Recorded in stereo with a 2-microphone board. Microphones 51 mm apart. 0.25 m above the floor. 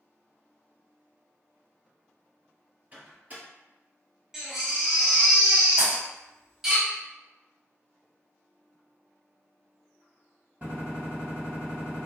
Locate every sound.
2.9 s a microwave: 35° right (ahead or behind), 1.4 m
4.3 s a baby crying: 10° right (ahead or behind), 0.9 m
5.8 s a pop: 35° right (ahead or behind), 1.6 m
10.6 s a gunshot: 40° right (ahead or behind), 1.8 m